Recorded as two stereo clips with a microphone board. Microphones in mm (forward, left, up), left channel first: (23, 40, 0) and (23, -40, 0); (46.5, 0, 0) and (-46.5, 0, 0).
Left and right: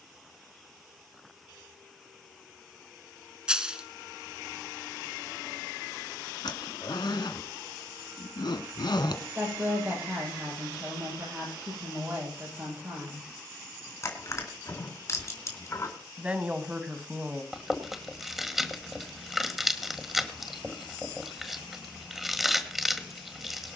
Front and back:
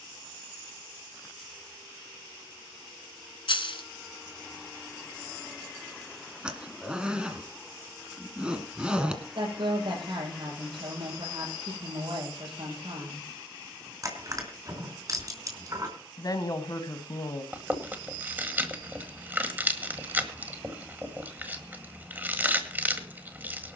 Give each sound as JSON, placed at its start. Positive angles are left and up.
{"t": 3.5, "sound": "a dropped coin", "azimuth_deg": -10, "distance_m": 1.6}
{"t": 6.4, "sound": "a zipper", "azimuth_deg": 100, "distance_m": 1.8}
{"t": 9.3, "sound": "a woman speaking", "azimuth_deg": -155, "distance_m": 7.5}
{"t": 14.0, "sound": "crushing", "azimuth_deg": 135, "distance_m": 3.5}
{"t": 16.2, "sound": "a woman speaking", "azimuth_deg": -20, "distance_m": 1.7}
{"t": 17.5, "sound": "chewing", "azimuth_deg": -175, "distance_m": 1.5}